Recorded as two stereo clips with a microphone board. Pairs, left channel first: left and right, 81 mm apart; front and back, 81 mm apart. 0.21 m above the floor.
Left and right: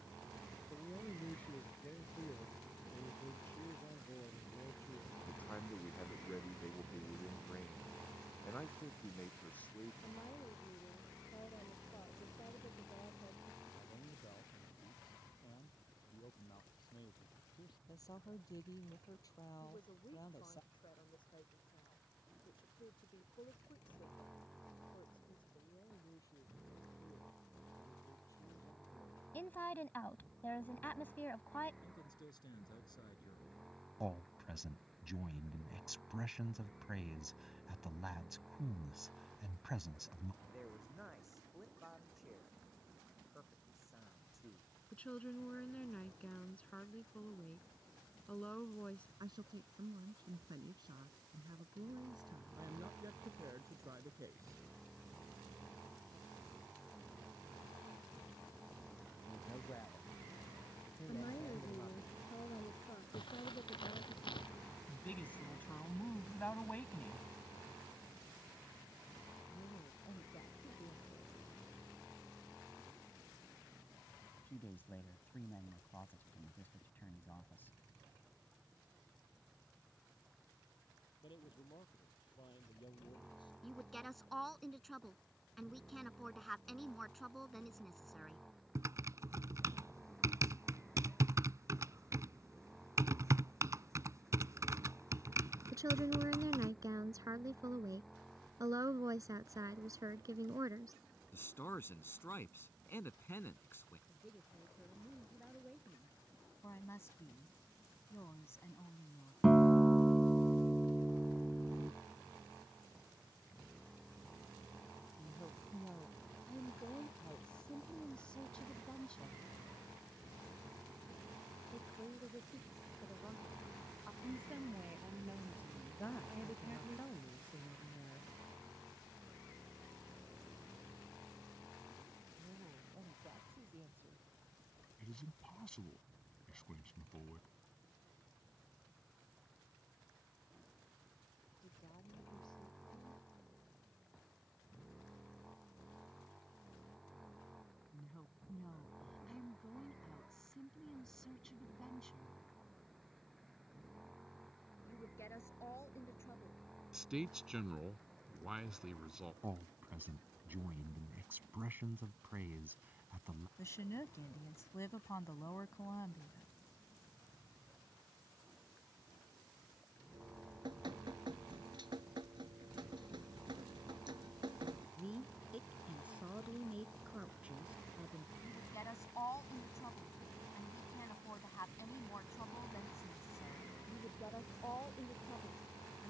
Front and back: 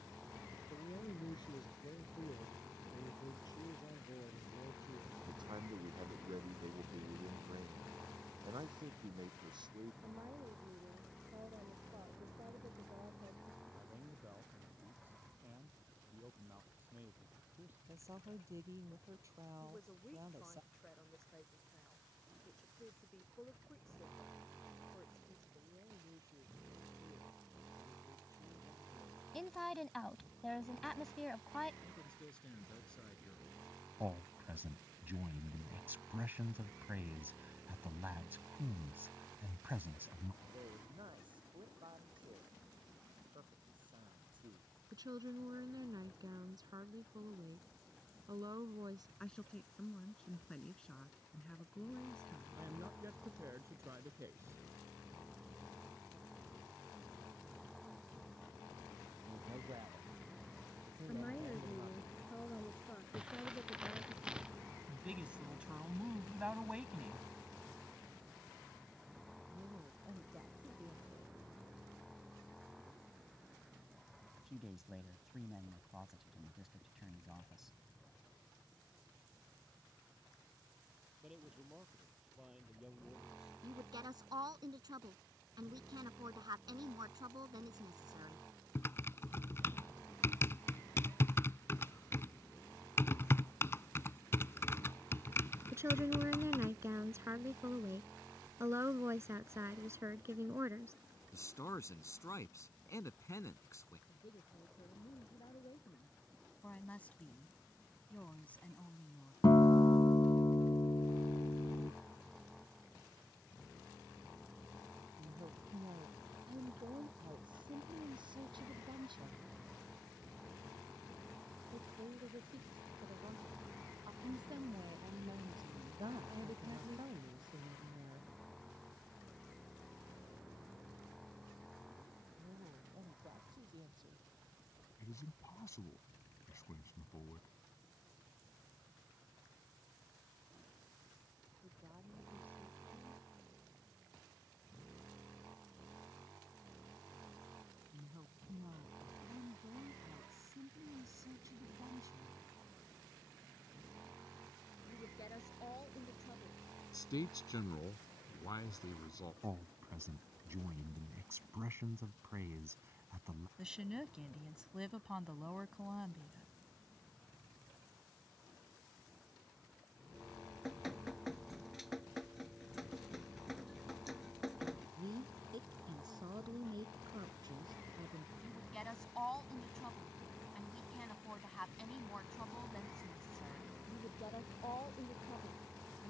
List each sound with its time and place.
0.7 s a man speaking: 15° left; by 5.2 s 35° left
5.2 s a man speaking: 160° left
10.0 s a woman speaking: 140° left
13.8 s a man speaking: 115° left
17.9 s a woman speaking: 130° left
19.6 s a man speaking: 80° left
25.5 s a man speaking: 135° left
29.3 s a woman speaking: 80° left
31.8 s a man speaking: 75° left
34.0 s a man speaking: 170° right
40.4 s a man speaking: straight behind
44.9 s a woman speaking: 160° left
49.2 s a woman speaking: 80° right
52.5 s a woman speaking: 130° right
59.3 s a man speaking: 145° left
61.1 s a woman speaking: 70° left
63.1 s crumpling: 100° left
64.9 s a woman speaking: 125° left
69.5 s a woman speaking: 105° left
74.4 s a man speaking: 100° left
81.2 s a man speaking: 100° left
83.6 s a woman speaking: 175° left
88.8 s typing on a keyboard: 50° right
95.7 s a woman speaking: 130° right
101.3 s a man speaking: 35° left
104.1 s a woman speaking: 5° right
106.6 s a woman speaking: 60° left
109.4 s a guitar: 5° left
115.2 s a woman speaking: 165° left
121.7 s a woman speaking: straight behind
124.2 s a woman speaking: 160° right
126.0 s a woman speaking: 160° left
132.4 s a woman speaking: 155° right
135.0 s a man speaking: 15° left
141.6 s a woman speaking: 115° left
147.9 s a woman speaking: 170° left
154.8 s a woman speaking: 35° left
156.9 s a man speaking: 10° right
159.4 s a man speaking: 145° right
163.6 s a woman speaking: 105° left
170.1 s dripping: 95° right
175.0 s a woman speaking: 165° right
178.4 s a woman speaking: 75° left
183.9 s a woman speaking: 30° left